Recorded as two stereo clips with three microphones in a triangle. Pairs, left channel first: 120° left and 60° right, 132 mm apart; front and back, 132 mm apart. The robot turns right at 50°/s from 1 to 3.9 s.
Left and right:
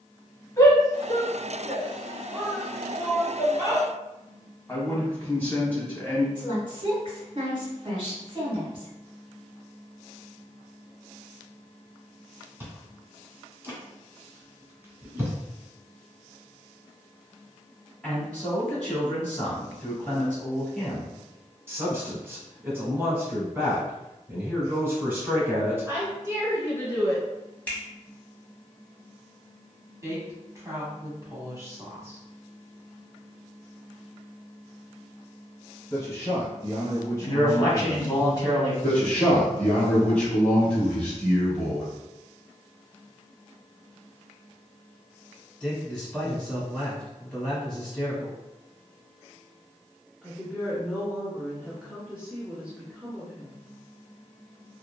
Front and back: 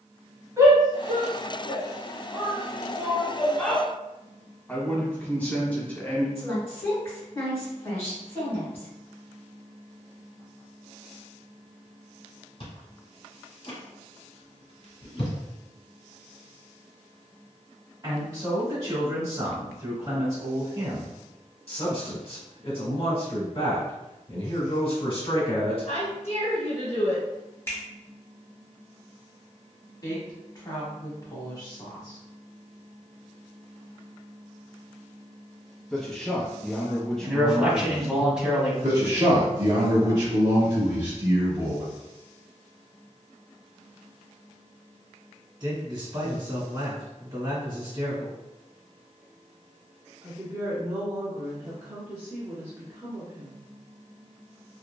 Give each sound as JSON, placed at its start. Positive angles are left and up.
{"t": 0.6, "sound": "a shout", "azimuth_deg": 145, "distance_m": 1.0}
{"t": 4.7, "sound": "a man speaking", "azimuth_deg": 60, "distance_m": 1.0}
{"t": 6.3, "sound": "a woman speaking", "azimuth_deg": -50, "distance_m": 1.8}
{"t": 12.6, "sound": "chewing", "azimuth_deg": 10, "distance_m": 1.5}
{"t": 18.0, "sound": "a man speaking", "azimuth_deg": -165, "distance_m": 1.4}
{"t": 21.7, "sound": "a man speaking", "azimuth_deg": 5, "distance_m": 1.5}
{"t": 25.9, "sound": "a woman speaking", "azimuth_deg": 0, "distance_m": 1.4}
{"t": 27.7, "sound": "a finger snap", "azimuth_deg": 50, "distance_m": 1.1}
{"t": 30.0, "sound": "a woman speaking", "azimuth_deg": -15, "distance_m": 1.4}
{"t": 35.9, "sound": "a man speaking", "azimuth_deg": 80, "distance_m": 1.1}
{"t": 37.2, "sound": "a man speaking", "azimuth_deg": 105, "distance_m": 1.4}
{"t": 38.8, "sound": "a man speaking", "azimuth_deg": -170, "distance_m": 1.2}
{"t": 45.6, "sound": "a man speaking", "azimuth_deg": -160, "distance_m": 1.8}
{"t": 50.2, "sound": "a woman speaking", "azimuth_deg": -140, "distance_m": 1.3}